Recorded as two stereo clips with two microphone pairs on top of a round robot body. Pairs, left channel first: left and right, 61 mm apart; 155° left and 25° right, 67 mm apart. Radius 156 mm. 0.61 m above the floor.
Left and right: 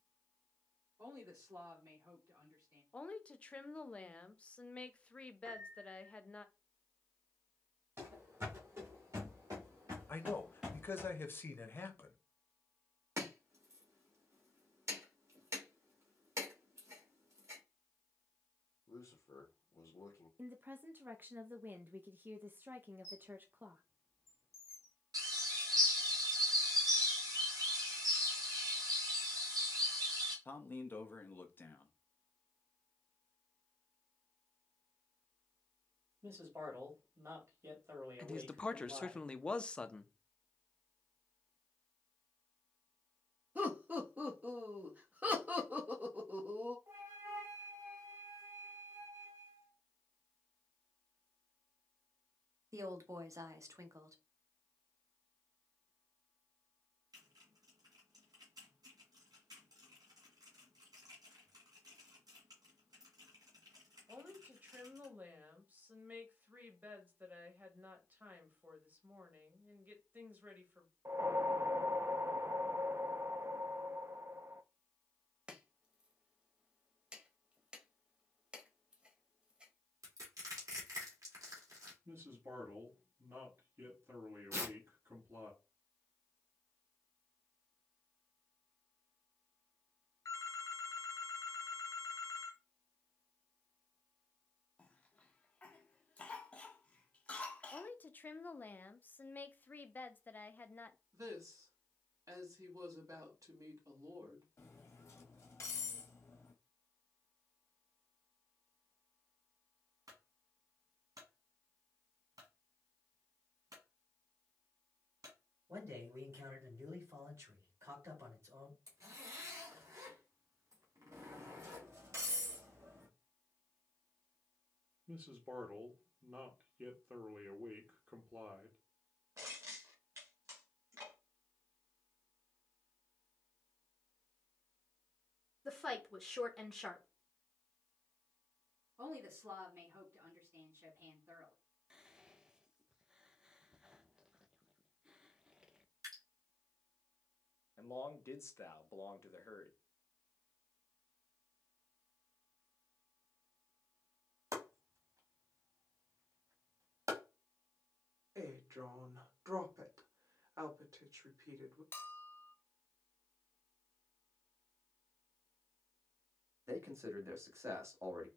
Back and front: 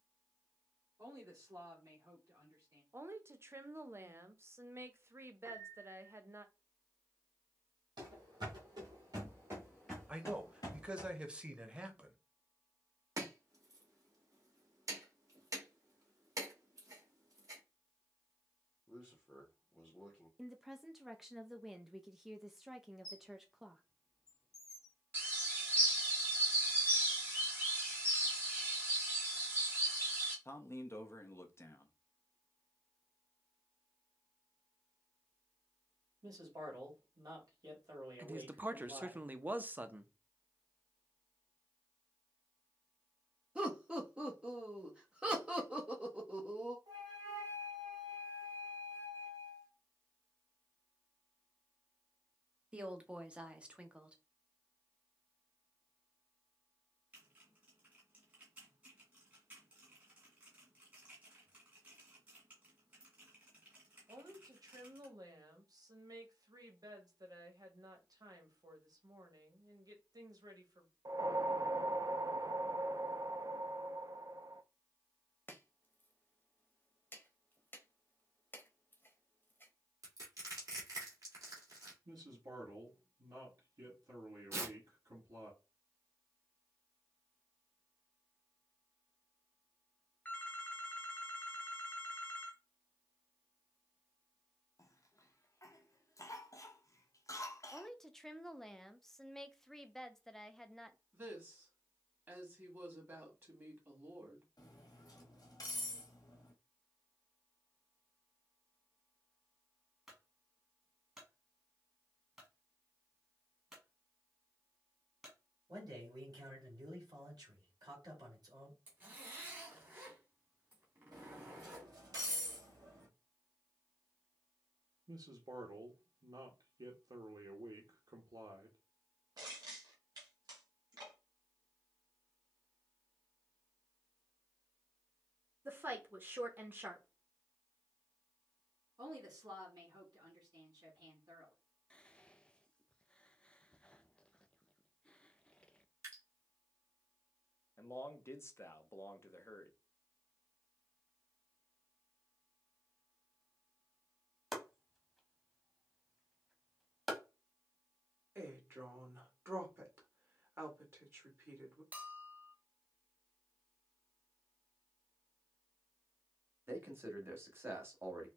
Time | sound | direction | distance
1.0 | a woman speaking | 70° right | 2 m
2.9 | a woman speaking | 25° left | 0.7 m
5.5 | a piano | 65° right | 2 m
8.0 | running footsteps | 40° right | 1.3 m
10.1 | a man speaking | 55° left | 1.0 m
13.2 | chopping | 60° right | 2 m
18.9 | a man speaking | 85° left | 0.9 m
20.4 | a woman speaking | 120° right | 0.6 m
23.0 | a squeak | 120° left | 0.7 m
25.1 | a bird | 85° right | 1.2 m
30.4 | a man speaking | 130° left | 0.9 m
36.2 | a man speaking | 50° right | 1.9 m
38.2 | a man speaking | 35° left | 0.6 m
43.5 | laughter | 100° right | 1.1 m
46.9 | a flute | 50° right | 1.9 m
52.7 | a woman speaking | 100° right | 0.9 m
57.1 | typing on a keyboard | 90° right | 2 m
64.1 | a woman speaking | 35° right | 1.4 m
71.0 | a whoosh | 55° right | 0.6 m
75.5 | chopping | 160° right | 1.2 m
80.0 | crushing | 65° right | 2 m
82.0 | a man speaking | 45° right | 2.5 m
84.5 | tearing paper | 75° right | 1.6 m
90.2 | a phone ringing | 95° left | 1.0 m
94.8 | a cough | 150° left | 1.1 m
97.7 | a woman speaking | 90° left | 0.7 m
101.1 | a woman speaking | 85° right | 2.5 m
104.6 | cutlery clinking | 130° left | 1.5 m
110.1 | a clunk | 105° right | 1.5 m
115.7 | a man speaking | 50° right | 2.5 m
118.9 | a zipper | 85° right | 2.5 m
121.1 | cutlery clinking | 50° right | 2.0 m
125.1 | a man speaking | 30° right | 0.9 m
129.4 | crushing | 50° right | 1.5 m
135.7 | a woman speaking | 5° left | 1.1 m
139.0 | a woman speaking | 45° right | 2 m
141.9 | whispering | 160° right | 0.6 m
146.0 | dripping | 75° right | 1.4 m
147.8 | a man speaking | 120° left | 0.9 m
154.5 | chopping | 115° right | 1.3 m
158.3 | a woman speaking | 80° right | 1.8 m
161.9 | a bell | 45° left | 0.7 m
166.7 | a man speaking | 75° right | 1.5 m